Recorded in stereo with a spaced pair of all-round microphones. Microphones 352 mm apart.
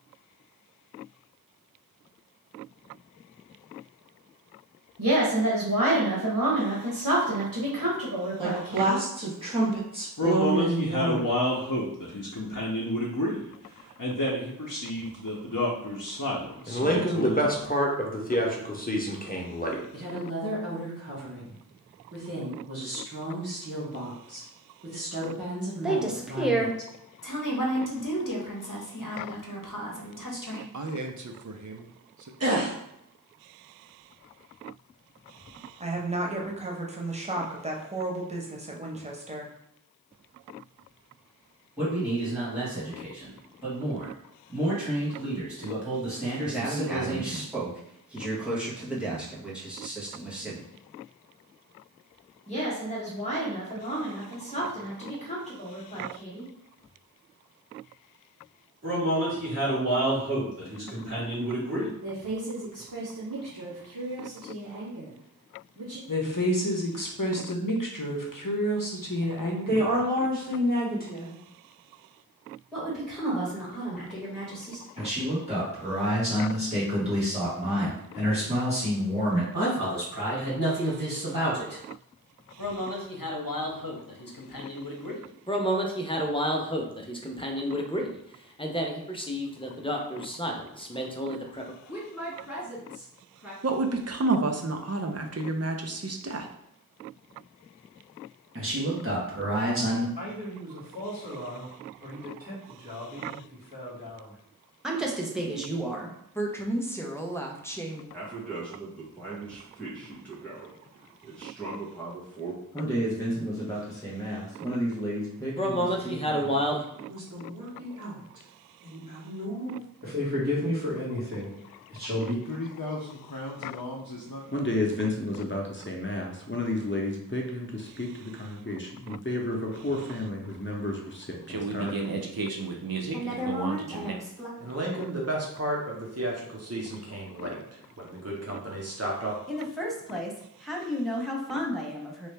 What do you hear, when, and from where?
5.0 s a woman speaking: 75° right (ahead or behind), 0.9 m
8.4 s a woman speaking: 15° right (ahead or behind), 1.4 m
10.2 s a man speaking: 65° left (ahead or behind), 0.6 m
16.7 s a man speaking: 25° left (ahead or behind), 0.6 m
19.9 s a woman speaking: 40° right (ahead or behind), 1.4 m
25.8 s a woman speaking: centre (ahead or behind), 0.6 m
27.2 s a woman speaking: 65° left (ahead or behind), 0.9 m
30.7 s a man speaking: 55° right (ahead or behind), 0.5 m
32.4 s a gasp: 45° right (ahead or behind), 0.8 m
35.8 s a woman speaking: 20° right (ahead or behind), 0.7 m
41.8 s a man speaking: 10° right (ahead or behind), 1.8 m
46.4 s a man speaking: 5° right (ahead or behind), 1.1 m
52.5 s a woman speaking: 20° left (ahead or behind), 1.4 m
58.8 s a man speaking: 35° right (ahead or behind), 2 m
62.0 s a woman speaking: 65° right (ahead or behind), 0.9 m
66.1 s a woman speaking: 65° left (ahead or behind), 0.8 m
69.7 s a woman speaking: 25° left (ahead or behind), 1.5 m
72.7 s a woman speaking: 5° right (ahead or behind), 1.7 m
75.0 s a man speaking: 20° right (ahead or behind), 1.8 m
79.5 s a man speaking: 65° right (ahead or behind), 1.9 m
82.6 s a man speaking: 70° left (ahead or behind), 0.8 m
85.5 s a man speaking: 15° left (ahead or behind), 0.5 m
91.8 s a woman speaking: 45° left (ahead or behind), 1.8 m
93.6 s a woman speaking: 45° right (ahead or behind), 0.5 m
98.5 s a man speaking: 35° right (ahead or behind), 1.2 m
100.2 s a man speaking: 25° right (ahead or behind), 1.9 m
104.8 s a woman speaking: centre (ahead or behind), 0.8 m
106.3 s a woman speaking: 5° left (ahead or behind), 0.6 m
108.1 s a man speaking: 5° left (ahead or behind), 1.1 m
112.7 s a man speaking: 10° left (ahead or behind), 0.7 m
115.6 s a man speaking: 15° left (ahead or behind), 0.6 m
117.0 s a woman speaking: 55° right (ahead or behind), 1.6 m
120.0 s a man speaking: 25° right (ahead or behind), 1.8 m
122.5 s a man speaking: 80° left, 0.5 m
124.5 s a man speaking: 35° left (ahead or behind), 0.6 m
131.5 s a man speaking: 85° right, 0.6 m
133.1 s a woman speaking: 10° right (ahead or behind), 1.3 m
134.6 s a man speaking: 45° right (ahead or behind), 0.8 m
139.5 s a woman speaking: centre (ahead or behind), 0.7 m